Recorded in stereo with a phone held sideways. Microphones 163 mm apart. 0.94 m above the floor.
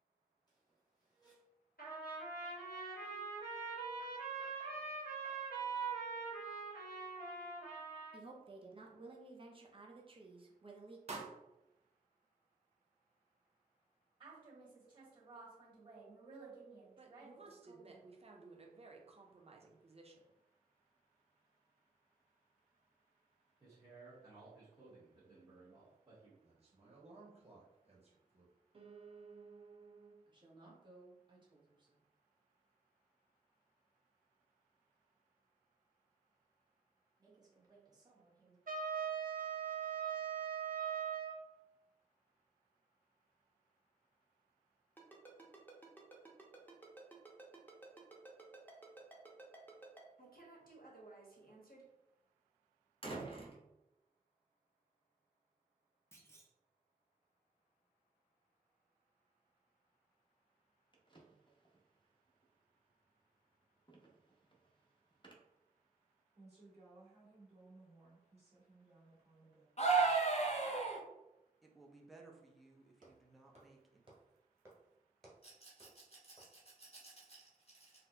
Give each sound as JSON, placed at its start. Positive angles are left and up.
{"t": 0.5, "sound": "a squeak", "side_deg": 25, "distance_m": 0.9}
{"t": 1.8, "sound": "a trumpet", "side_deg": 75, "distance_m": 1.3}
{"t": 8.1, "sound": "a woman speaking", "side_deg": -35, "distance_m": 0.6}
{"t": 11.1, "sound": "a pop", "side_deg": -45, "distance_m": 0.6}
{"t": 14.2, "sound": "a woman speaking", "side_deg": -35, "distance_m": 1.9}
{"t": 17.0, "sound": "a woman speaking", "side_deg": -40, "distance_m": 0.6}
{"t": 23.6, "sound": "a man speaking", "side_deg": -30, "distance_m": 1.4}
{"t": 26.4, "sound": "a man speaking", "side_deg": -40, "distance_m": 0.8}
{"t": 28.7, "sound": "a piano", "side_deg": -35, "distance_m": 0.6}
{"t": 30.2, "sound": "a woman speaking", "side_deg": -30, "distance_m": 1.0}
{"t": 37.2, "sound": "a woman speaking", "side_deg": -25, "distance_m": 1.1}
{"t": 38.7, "sound": "a trumpet", "side_deg": -65, "distance_m": 0.5}
{"t": 45.0, "sound": "a ringtone", "side_deg": 10, "distance_m": 0.6}
{"t": 50.2, "sound": "a woman speaking", "side_deg": 70, "distance_m": 1.0}
{"t": 53.0, "sound": "a door slam", "side_deg": 35, "distance_m": 0.7}
{"t": 56.1, "sound": "a clunk", "side_deg": 15, "distance_m": 0.5}
{"t": 60.9, "sound": "a drawer", "side_deg": 30, "distance_m": 0.5}
{"t": 66.3, "sound": "a woman speaking", "side_deg": -45, "distance_m": 1.8}
{"t": 69.8, "sound": "a scream", "side_deg": 45, "distance_m": 0.6}
{"t": 71.6, "sound": "a woman speaking", "side_deg": 0, "distance_m": 0.5}
{"t": 73.0, "sound": "footsteps", "side_deg": -55, "distance_m": 1.5}
{"t": 75.4, "sound": "a rattle", "side_deg": 40, "distance_m": 1.0}